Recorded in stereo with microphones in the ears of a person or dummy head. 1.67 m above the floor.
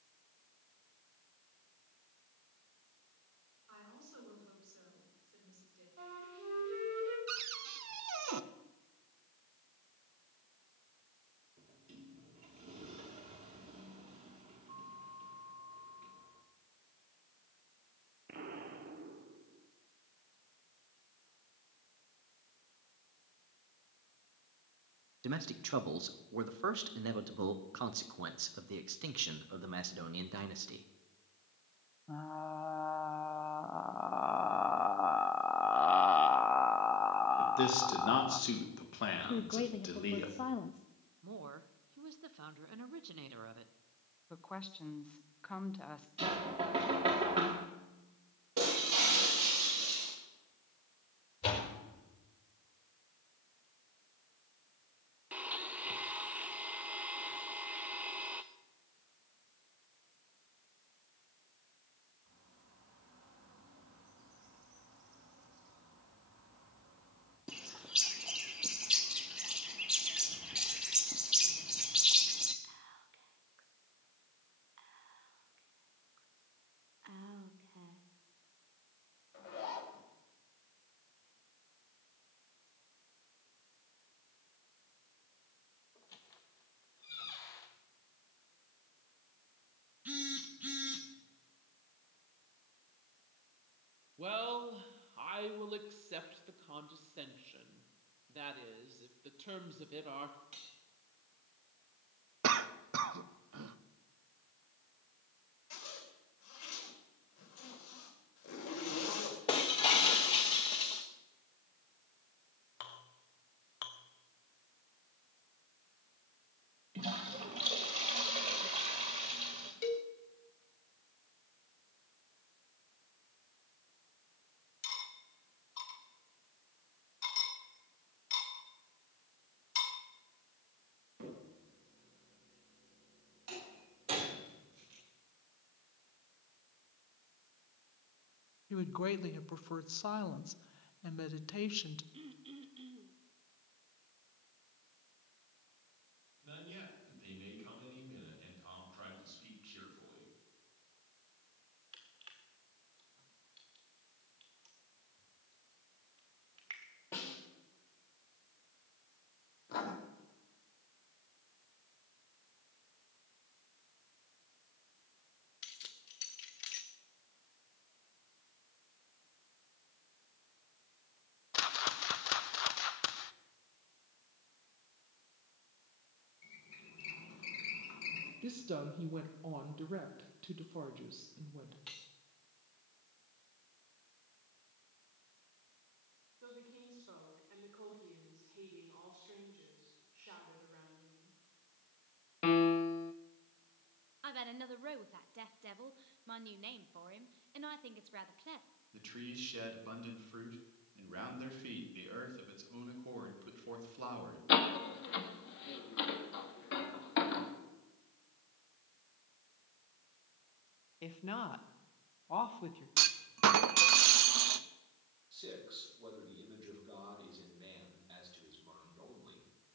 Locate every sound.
3.7 s a woman speaking: 85° right, 7.5 m
6.0 s a flute: 50° right (ahead or behind), 6 m
7.3 s a cupboard door: 85° right, 0.8 m
11.6 s a sliding door: 40° right (ahead or behind), 1.7 m
18.3 s an explosion: 45° right (ahead or behind), 0.8 m
25.2 s a man speaking: 70° right (ahead or behind), 0.9 m
32.1 s frying: 10° left (ahead or behind), 0.6 m
37.4 s a man speaking: 60° left (ahead or behind), 1.8 m
39.3 s a woman speaking: 30° left (ahead or behind), 0.6 m
41.2 s a woman speaking: 75° right (ahead or behind), 0.8 m
44.3 s a woman speaking: 5° left (ahead or behind), 0.9 m
46.2 s knocking: 30° right (ahead or behind), 1.6 m
48.6 s breaking glass: 75° right (ahead or behind), 8 m
51.4 s a door slam: 30° left (ahead or behind), 5.5 m
55.3 s a blender: 10° right (ahead or behind), 0.7 m
62.3 s a bird: 70° right (ahead or behind), 3 m
67.5 s a bird: 5° right (ahead or behind), 0.9 m
72.6 s whispering: 55° right (ahead or behind), 1.1 m
79.3 s a zipper: 55° left (ahead or behind), 2.5 m
86.0 s a squeak: 15° left (ahead or behind), 1.5 m
90.0 s a phone buzzing: 10° right (ahead or behind), 1.5 m
94.2 s a woman speaking: 35° right (ahead or behind), 1.1 m
100.5 s cutlery clinking: 35° right (ahead or behind), 2 m
102.4 s a cough: 70° right (ahead or behind), 0.9 m
105.7 s a zipper: 70° left (ahead or behind), 3.5 m
109.5 s breaking glass: 25° left (ahead or behind), 1.4 m
112.8 s a clink: 55° left (ahead or behind), 1.8 m
117.0 s a toilet flushing: 35° right (ahead or behind), 1.9 m
119.8 s a cowbell: 40° left (ahead or behind), 2 m
124.8 s cutlery clinking: 65° left (ahead or behind), 1.9 m
131.2 s a crack: 75° right (ahead or behind), 9 m
134.1 s a gunshot: 30° right (ahead or behind), 1.7 m
138.7 s a woman speaking: 80° left, 1.0 m
142.1 s throat clearing: 25° right (ahead or behind), 1.1 m
146.4 s a man speaking: 85° right, 8.5 m
151.9 s crushing: 35° right (ahead or behind), 1.7 m
157.1 s a snare drum: 10° left (ahead or behind), 4 m
159.7 s writing: 50° left (ahead or behind), 3 m
165.6 s keys jangling: 45° left (ahead or behind), 0.8 m
171.5 s a whoosh: 75° left (ahead or behind), 0.7 m
176.4 s a squeak: 75° left (ahead or behind), 3.5 m
178.4 s a woman speaking: 40° right (ahead or behind), 1.2 m
181.9 s cutlery clinking: 5° left (ahead or behind), 1.1 m
186.4 s a woman speaking: 65° right (ahead or behind), 3 m
192.4 s a piano: 35° left (ahead or behind), 0.9 m
194.2 s a woman speaking: 50° right (ahead or behind), 0.9 m
198.9 s a man speaking: 80° right, 3 m
204.5 s a door slam: 60° left (ahead or behind), 2 m
211.0 s a woman speaking: 30° left (ahead or behind), 1.1 m
213.0 s a clunk: 80° right, 0.6 m
215.3 s a man speaking: 25° right (ahead or behind), 5 m